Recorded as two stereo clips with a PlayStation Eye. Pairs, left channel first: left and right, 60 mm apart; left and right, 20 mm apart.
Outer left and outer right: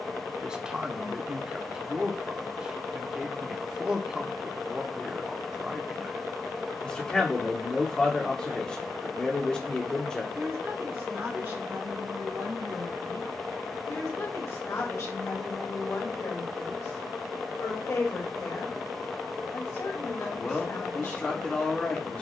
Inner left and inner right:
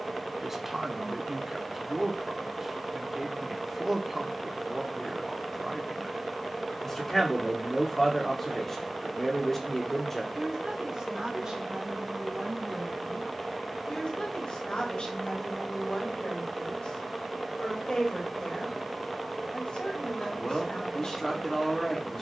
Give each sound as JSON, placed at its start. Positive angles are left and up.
{"t": 0.4, "sound": "a man speaking", "side_deg": -15, "distance_m": 0.7}
{"t": 6.8, "sound": "a man speaking", "side_deg": 15, "distance_m": 1.5}
{"t": 10.3, "sound": "a woman speaking", "side_deg": -40, "distance_m": 2.5}
{"t": 13.9, "sound": "a woman speaking", "side_deg": 60, "distance_m": 2.0}
{"t": 20.4, "sound": "a man speaking", "side_deg": 20, "distance_m": 1.4}